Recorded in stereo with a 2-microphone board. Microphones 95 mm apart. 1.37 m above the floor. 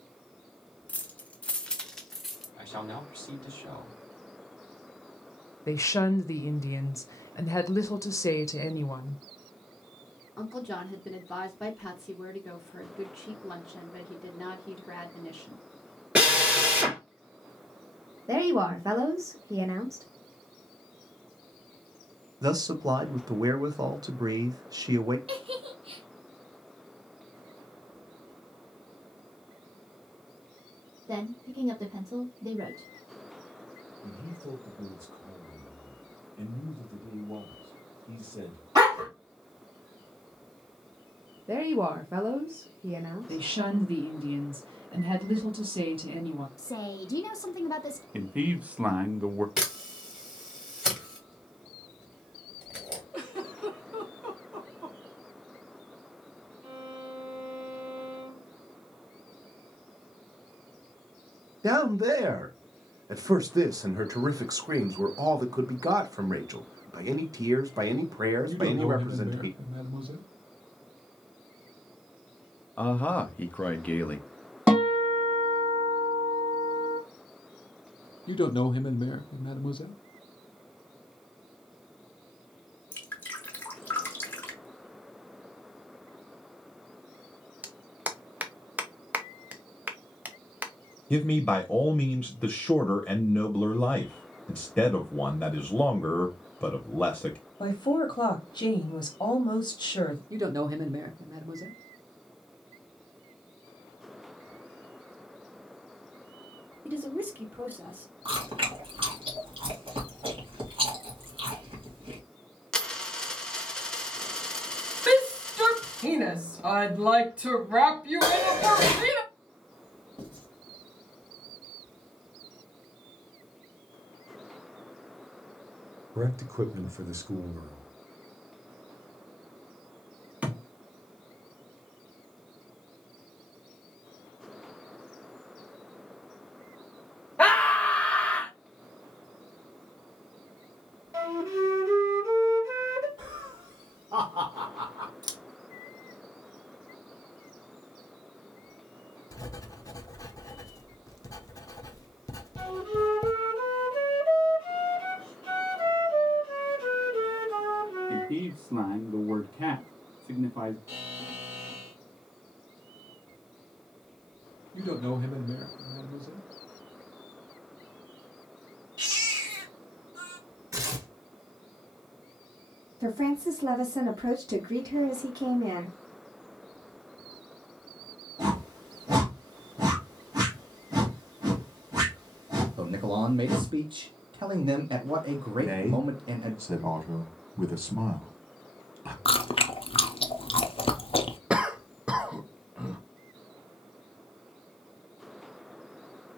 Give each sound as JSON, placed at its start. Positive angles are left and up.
{"t": 0.9, "sound": "keys jangling", "side_deg": 15, "distance_m": 0.7}
{"t": 2.6, "sound": "a man speaking", "side_deg": -50, "distance_m": 3.0}
{"t": 5.7, "sound": "a woman speaking", "side_deg": 35, "distance_m": 0.6}
{"t": 10.4, "sound": "a woman speaking", "side_deg": 0, "distance_m": 1.0}
{"t": 16.1, "sound": "a drill", "side_deg": -15, "distance_m": 3.0}
{"t": 18.3, "sound": "a woman speaking", "side_deg": -30, "distance_m": 0.8}
{"t": 22.4, "sound": "a man speaking", "side_deg": -40, "distance_m": 0.7}
{"t": 25.3, "sound": "a giggle", "side_deg": -90, "distance_m": 0.8}
{"t": 31.1, "sound": "a woman speaking", "side_deg": -35, "distance_m": 1.0}
{"t": 34.0, "sound": "a man speaking", "side_deg": -30, "distance_m": 2.0}
{"t": 38.8, "sound": "a dog barking", "side_deg": -45, "distance_m": 2.5}
{"t": 41.5, "sound": "a woman speaking", "side_deg": -25, "distance_m": 0.6}
{"t": 43.3, "sound": "a woman speaking", "side_deg": -70, "distance_m": 1.9}
{"t": 46.6, "sound": "a woman speaking", "side_deg": 35, "distance_m": 0.6}
{"t": 48.1, "sound": "a man speaking", "side_deg": -15, "distance_m": 0.7}
{"t": 49.6, "sound": "a camera shutter", "side_deg": -5, "distance_m": 1.6}
{"t": 53.1, "sound": "a giggle", "side_deg": -10, "distance_m": 1.7}
{"t": 56.6, "sound": "a violin", "side_deg": -25, "distance_m": 3.0}
{"t": 61.6, "sound": "a man speaking", "side_deg": -40, "distance_m": 0.8}
{"t": 68.5, "sound": "a man speaking", "side_deg": -75, "distance_m": 1.3}
{"t": 72.8, "sound": "a man speaking", "side_deg": 15, "distance_m": 0.5}
{"t": 74.7, "sound": "a guitar", "side_deg": -20, "distance_m": 2.5}
{"t": 78.3, "sound": "a man speaking", "side_deg": 65, "distance_m": 0.5}
{"t": 82.9, "sound": "dripping", "side_deg": 20, "distance_m": 1.1}
{"t": 87.6, "sound": "a clap", "side_deg": -15, "distance_m": 0.6}
{"t": 91.1, "sound": "a man speaking", "side_deg": 10, "distance_m": 0.6}
{"t": 97.6, "sound": "a woman speaking", "side_deg": 50, "distance_m": 0.9}
{"t": 100.3, "sound": "a man speaking", "side_deg": -40, "distance_m": 0.8}
{"t": 106.8, "sound": "a woman speaking", "side_deg": -20, "distance_m": 1.4}
{"t": 108.2, "sound": "chewing", "side_deg": -65, "distance_m": 2.0}
{"t": 112.7, "sound": "a dropped coin", "side_deg": 5, "distance_m": 0.7}
{"t": 115.1, "sound": "a shout", "side_deg": -10, "distance_m": 1.5}
{"t": 118.2, "sound": "dishes clattering", "side_deg": -35, "distance_m": 2.5}
{"t": 120.2, "sound": "writing", "side_deg": -55, "distance_m": 3.0}
{"t": 126.2, "sound": "a man speaking", "side_deg": -30, "distance_m": 0.8}
{"t": 130.4, "sound": "a thud", "side_deg": -15, "distance_m": 1.1}
{"t": 137.4, "sound": "a scream", "side_deg": 10, "distance_m": 0.7}
{"t": 141.1, "sound": "a flute", "side_deg": -35, "distance_m": 0.9}
{"t": 143.2, "sound": "laughter", "side_deg": -50, "distance_m": 1.5}
{"t": 145.2, "sound": "scissors", "side_deg": -45, "distance_m": 0.6}
{"t": 149.3, "sound": "writing", "side_deg": 35, "distance_m": 0.6}
{"t": 152.6, "sound": "a flute", "side_deg": -60, "distance_m": 1.9}
{"t": 158.1, "sound": "a man speaking", "side_deg": -65, "distance_m": 2.5}
{"t": 160.9, "sound": "a buzzer", "side_deg": -30, "distance_m": 2.5}
{"t": 164.7, "sound": "a man speaking", "side_deg": -55, "distance_m": 2.0}
{"t": 169.0, "sound": "a baby crying", "side_deg": -45, "distance_m": 1.9}
{"t": 170.7, "sound": "tearing paper", "side_deg": -35, "distance_m": 1.0}
{"t": 173.0, "sound": "a woman speaking", "side_deg": -40, "distance_m": 1.5}
{"t": 178.4, "sound": "a whoosh", "side_deg": -40, "distance_m": 2.0}
{"t": 182.8, "sound": "a man speaking", "side_deg": -60, "distance_m": 0.8}
{"t": 185.6, "sound": "a man speaking", "side_deg": -25, "distance_m": 1.1}
{"t": 189.2, "sound": "chewing", "side_deg": 85, "distance_m": 0.5}
{"t": 191.5, "sound": "a cough", "side_deg": -10, "distance_m": 0.6}